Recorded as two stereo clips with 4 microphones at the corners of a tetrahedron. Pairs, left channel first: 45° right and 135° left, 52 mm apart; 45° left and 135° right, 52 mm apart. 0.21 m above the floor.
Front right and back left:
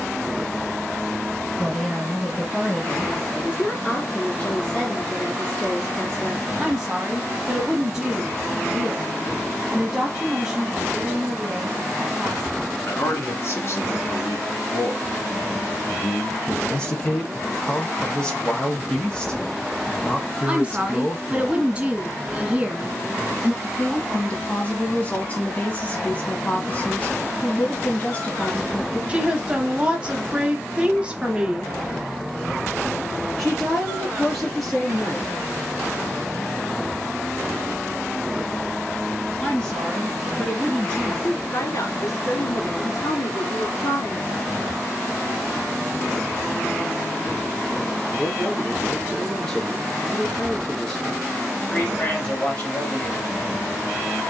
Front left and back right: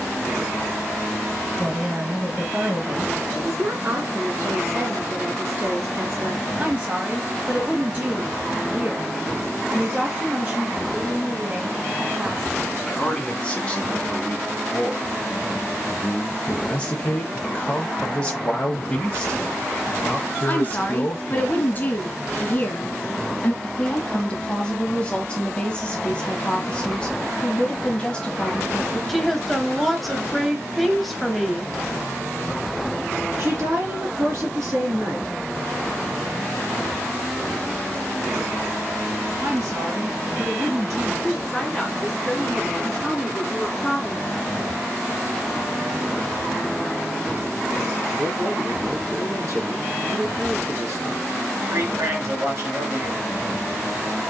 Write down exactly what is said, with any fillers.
It's not often that Jane said that I mysterious counselor. I'm sorry, but it wouldn't do. Really. And the doctor mentioned doing the reading at class. I already had six of them. Four. Investigate the cult of this wild beast? I'm sorry, but it wouldn't do. Here. And proof from the positive results on the basis of these hypotheses who would have been justified in it. She has done lots of great things for me. She died in the course of the same night. I'm sorry, but it wouldn't do. Please write out this thirty minutes and tell me what you were proud of. Don't worry, there's no parents here. I'm preparing for this stuff. Three friends are watching over you.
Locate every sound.
1.6 s a woman speaking: 125° right, 1.3 m
3.4 s a woman speaking: 105° right, 3.5 m
6.6 s a woman speaking: 155° right, 1.1 m
12.9 s a man speaking: 20° right, 1.8 m
15.9 s a man speaking: 5° left, 1.0 m
20.5 s a woman speaking: 80° left, 1.8 m
23.6 s a woman speaking: 10° right, 1.4 m
29.1 s a woman speaking: 135° left, 1.1 m
33.4 s a woman speaking: 130° right, 3 m
39.4 s a woman speaking: 115° right, 3.5 m
41.2 s a woman speaking: 40° right, 2.5 m
48.1 s a man speaking: 120° right, 2.5 m
51.7 s a man speaking: 110° right, 3.5 m